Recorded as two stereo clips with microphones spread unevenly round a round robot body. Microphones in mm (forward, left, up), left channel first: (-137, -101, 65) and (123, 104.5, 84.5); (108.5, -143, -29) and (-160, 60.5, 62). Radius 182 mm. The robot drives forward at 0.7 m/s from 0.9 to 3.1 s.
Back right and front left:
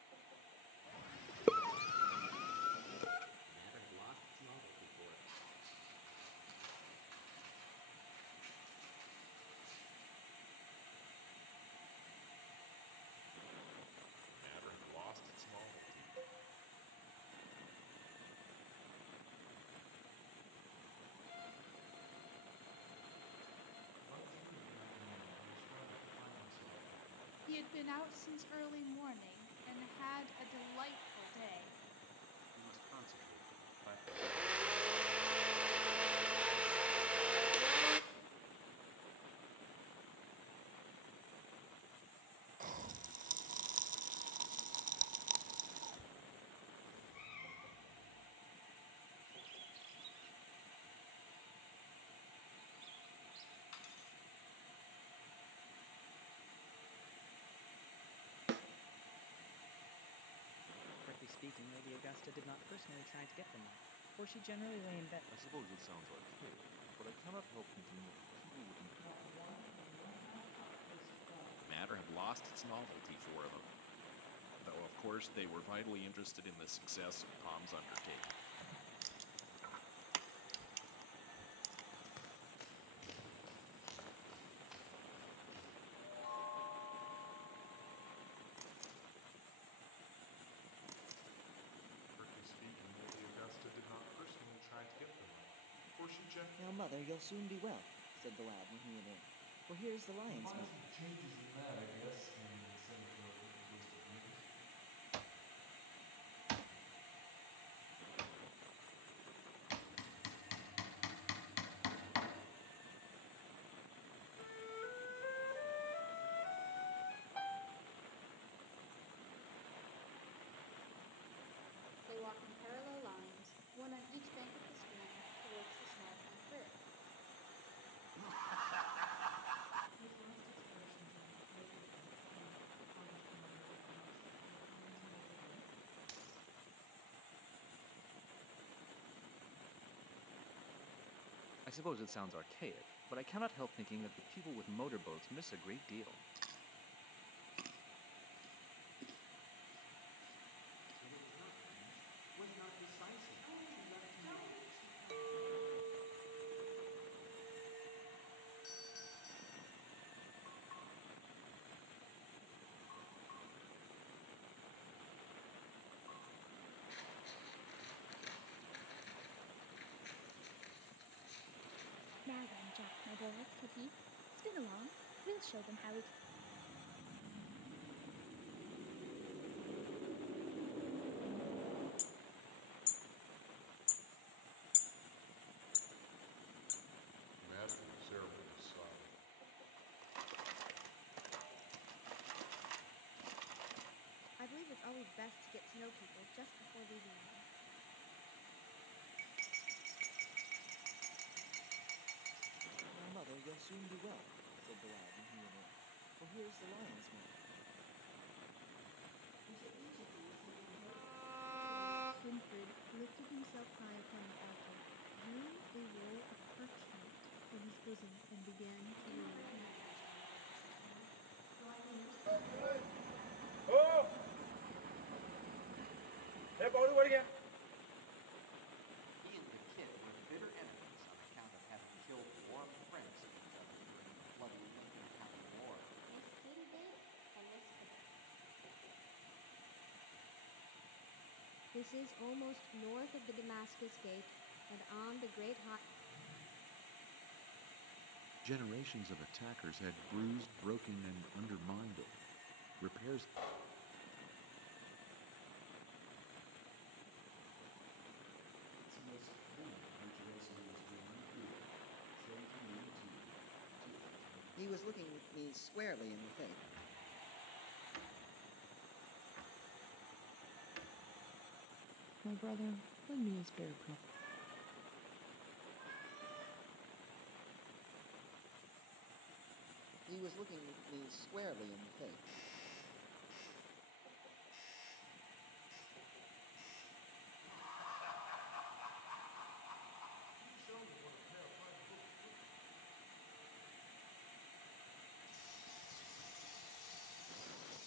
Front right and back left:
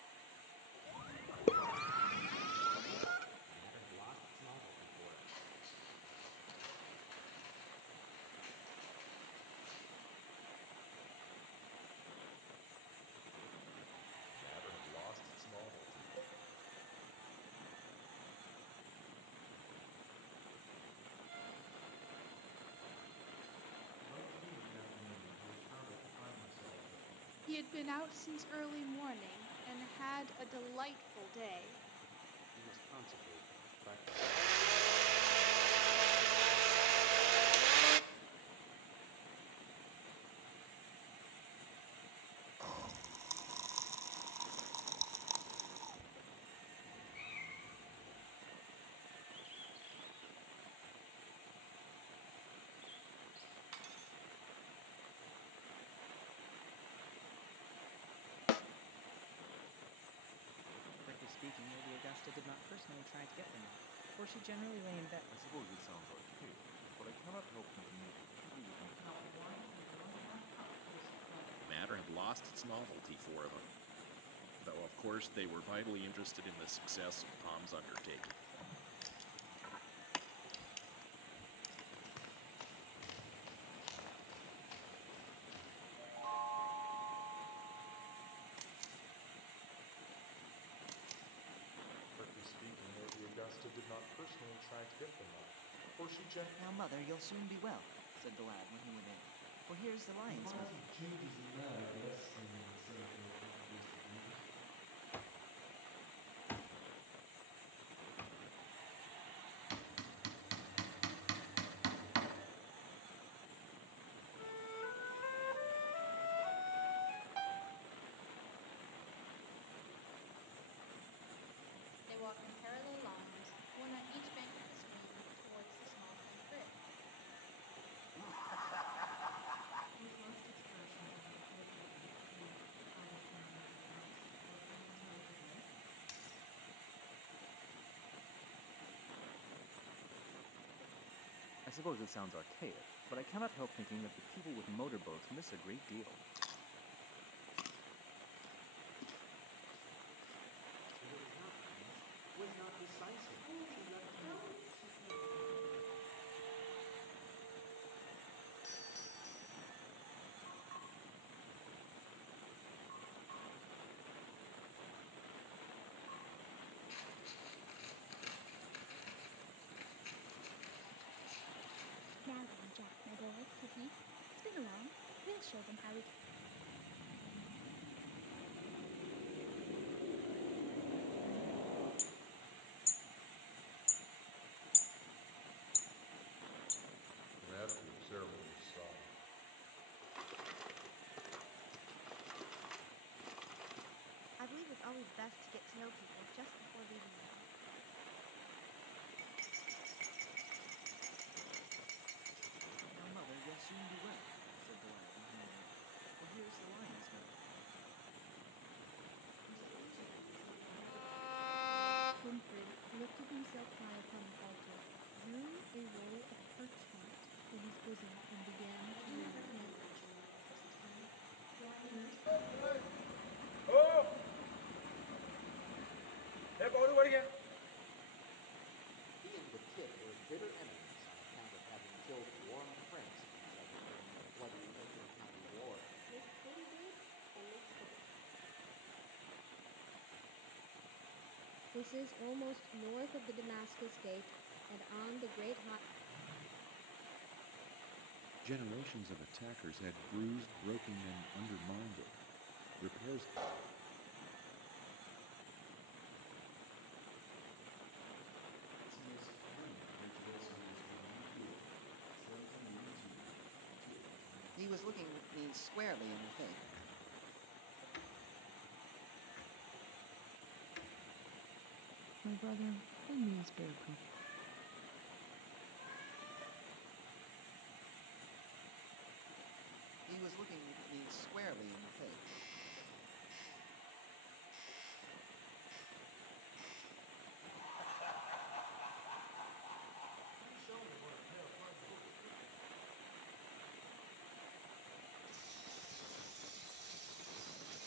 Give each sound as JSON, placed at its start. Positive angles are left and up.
{"t": 1.5, "sound": "a scream", "azimuth_deg": -50, "distance_m": 0.6}
{"t": 3.5, "sound": "a man speaking", "azimuth_deg": 90, "distance_m": 1.9}
{"t": 5.3, "sound": "scissors", "azimuth_deg": -10, "distance_m": 8.0}
{"t": 14.3, "sound": "a man speaking", "azimuth_deg": 40, "distance_m": 2.5}
{"t": 16.2, "sound": "a cowbell", "azimuth_deg": 105, "distance_m": 1.2}
{"t": 21.2, "sound": "a violin", "azimuth_deg": -160, "distance_m": 4.5}
{"t": 24.0, "sound": "a man speaking", "azimuth_deg": 55, "distance_m": 7.0}
{"t": 27.5, "sound": "a woman speaking", "azimuth_deg": -120, "distance_m": 1.3}
{"t": 32.6, "sound": "a man speaking", "azimuth_deg": 60, "distance_m": 1.9}
{"t": 34.1, "sound": "a blender", "azimuth_deg": 125, "distance_m": 0.9}
{"t": 42.6, "sound": "a pop", "azimuth_deg": 30, "distance_m": 0.6}
{"t": 46.8, "sound": "a cat meowing", "azimuth_deg": -100, "distance_m": 3.0}
{"t": 49.2, "sound": "a bird", "azimuth_deg": 60, "distance_m": 2.0}
{"t": 53.7, "sound": "cutlery clinking", "azimuth_deg": 180, "distance_m": 1.5}
{"t": 58.5, "sound": "a snare drum", "azimuth_deg": -20, "distance_m": 0.5}
{"t": 61.1, "sound": "a man speaking", "azimuth_deg": -150, "distance_m": 0.6}
{"t": 65.3, "sound": "a man speaking", "azimuth_deg": -30, "distance_m": 0.8}
{"t": 69.0, "sound": "a woman speaking", "azimuth_deg": -75, "distance_m": 7.0}
{"t": 71.6, "sound": "a man speaking", "azimuth_deg": -160, "distance_m": 0.8}
{"t": 78.0, "sound": "crushing", "azimuth_deg": 60, "distance_m": 0.7}
{"t": 81.9, "sound": "running footsteps", "azimuth_deg": -90, "distance_m": 2.5}
{"t": 86.0, "sound": "a chime", "azimuth_deg": 160, "distance_m": 6.5}
{"t": 88.6, "sound": "a camera shutter", "azimuth_deg": 120, "distance_m": 2.5}
{"t": 92.2, "sound": "a man speaking", "azimuth_deg": -110, "distance_m": 3.0}
{"t": 96.6, "sound": "a man speaking", "azimuth_deg": 110, "distance_m": 0.8}
{"t": 100.3, "sound": "a man speaking", "azimuth_deg": 65, "distance_m": 5.0}
{"t": 105.1, "sound": "an alarm clock", "azimuth_deg": 45, "distance_m": 0.7}
{"t": 109.7, "sound": "hammering", "azimuth_deg": -170, "distance_m": 2.5}
{"t": 114.4, "sound": "a flute", "azimuth_deg": -80, "distance_m": 1.4}
{"t": 117.4, "sound": "a piano", "azimuth_deg": 140, "distance_m": 1.2}
{"t": 122.1, "sound": "a woman speaking", "azimuth_deg": -45, "distance_m": 2.5}
{"t": 128.2, "sound": "laughter", "azimuth_deg": 20, "distance_m": 0.6}
{"t": 130.0, "sound": "a woman speaking", "azimuth_deg": -90, "distance_m": 6.0}
{"t": 136.1, "sound": "a dropped coin", "azimuth_deg": 15, "distance_m": 2.5}
{"t": 141.7, "sound": "a man speaking", "azimuth_deg": -65, "distance_m": 0.5}
{"t": 146.3, "sound": "chewing", "azimuth_deg": -30, "distance_m": 0.7}
{"t": 151.0, "sound": "a man speaking", "azimuth_deg": -170, "distance_m": 2.0}
{"t": 153.4, "sound": "a woman speaking", "azimuth_deg": 60, "distance_m": 9.5}
{"t": 155.1, "sound": "a clink", "azimuth_deg": 95, "distance_m": 0.6}
{"t": 158.6, "sound": "a doorbell", "azimuth_deg": -100, "distance_m": 4.0}
{"t": 160.4, "sound": "knocking", "azimuth_deg": -155, "distance_m": 8.0}
{"t": 166.9, "sound": "scissors", "azimuth_deg": -80, "distance_m": 3.5}
{"t": 172.3, "sound": "a woman speaking", "azimuth_deg": 70, "distance_m": 0.5}
{"t": 176.2, "sound": "a whoosh", "azimuth_deg": -40, "distance_m": 8.0}
{"t": 182.0, "sound": "hammering", "azimuth_deg": -110, "distance_m": 1.1}
{"t": 187.4, "sound": "a man speaking", "azimuth_deg": 50, "distance_m": 3.0}
{"t": 189.8, "sound": "a drawer", "azimuth_deg": 50, "distance_m": 0.9}
{"t": 194.4, "sound": "a woman speaking", "azimuth_deg": -170, "distance_m": 0.7}
{"t": 199.2, "sound": "cutlery clinking", "azimuth_deg": 85, "distance_m": 0.9}
{"t": 202.9, "sound": "a man speaking", "azimuth_deg": 95, "distance_m": 0.8}
{"t": 209.5, "sound": "a woman speaking", "azimuth_deg": -35, "distance_m": 10.0}
{"t": 210.9, "sound": "a violin", "azimuth_deg": -40, "distance_m": 1.0}
{"t": 212.2, "sound": "a woman speaking", "azimuth_deg": -150, "distance_m": 0.9}
{"t": 218.9, "sound": "a woman speaking", "azimuth_deg": -105, "distance_m": 8.5}
{"t": 222.3, "sound": "a shout", "azimuth_deg": -20, "distance_m": 0.8}
{"t": 229.2, "sound": "a man speaking", "azimuth_deg": 30, "distance_m": 2.5}
{"t": 236.1, "sound": "a woman speaking", "azimuth_deg": 65, "distance_m": 1.7}
{"t": 241.7, "sound": "a woman speaking", "azimuth_deg": -145, "distance_m": 0.7}
{"t": 245.9, "sound": "a drawer", "azimuth_deg": 180, "distance_m": 5.0}
{"t": 248.4, "sound": "a man speaking", "azimuth_deg": 70, "distance_m": 0.7}
{"t": 253.4, "sound": "knocking", "azimuth_deg": -135, "distance_m": 4.0}
{"t": 258.8, "sound": "a man speaking", "azimuth_deg": -15, "distance_m": 8.5}
{"t": 264.6, "sound": "a man speaking", "azimuth_deg": 180, "distance_m": 0.9}
{"t": 266.6, "sound": "a cupboard door", "azimuth_deg": -5, "distance_m": 1.7}
{"t": 272.2, "sound": "a woman speaking", "azimuth_deg": 140, "distance_m": 0.5}
{"t": 274.1, "sound": "a cat meowing", "azimuth_deg": 35, "distance_m": 7.0}
{"t": 280.1, "sound": "a man speaking", "azimuth_deg": 110, "distance_m": 0.8}
{"t": 282.3, "sound": "a doorbell", "azimuth_deg": -125, "distance_m": 6.0}
{"t": 287.4, "sound": "laughter", "azimuth_deg": -105, "distance_m": 4.5}
{"t": 290.4, "sound": "a man speaking", "azimuth_deg": 180, "distance_m": 3.5}
{"t": 295.3, "sound": "a bird", "azimuth_deg": -155, "distance_m": 6.0}